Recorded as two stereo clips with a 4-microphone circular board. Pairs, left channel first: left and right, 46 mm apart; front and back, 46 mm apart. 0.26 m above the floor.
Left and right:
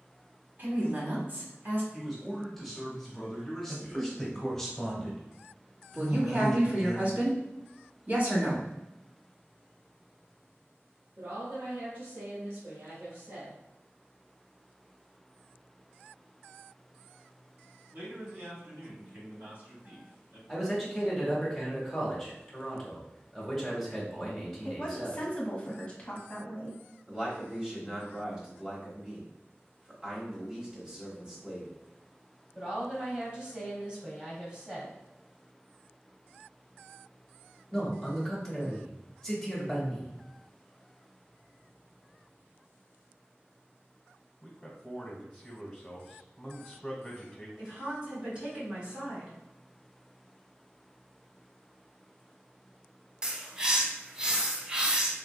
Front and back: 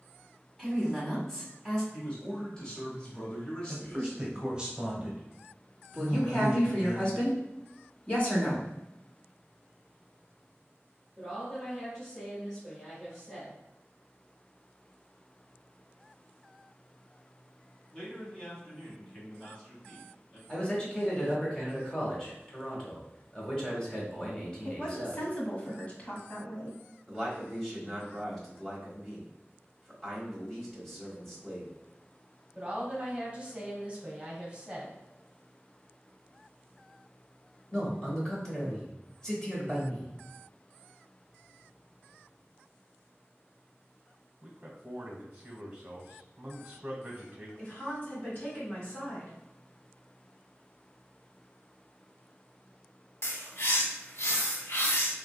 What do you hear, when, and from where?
0.6 s a woman speaking: 75° right, 1.2 m
1.9 s a man speaking: 15° left, 1.1 m
3.7 s a man speaking: 150° left, 0.9 m
6.0 s a woman speaking: 45° right, 1.3 m
11.2 s a woman speaking: 80° right, 1.5 m
17.9 s a man speaking: 55° right, 1.2 m
20.5 s a man speaking: 5° left, 1.0 m
24.6 s a woman speaking: 35° left, 1.2 m
27.1 s a man speaking: 55° right, 1.1 m
32.5 s a woman speaking: 140° right, 1.1 m
37.7 s a man speaking: 35° left, 1.1 m
44.4 s a man speaking: 165° left, 1.1 m
47.6 s a woman speaking: 35° right, 2.0 m
53.2 s a bird: 20° right, 0.5 m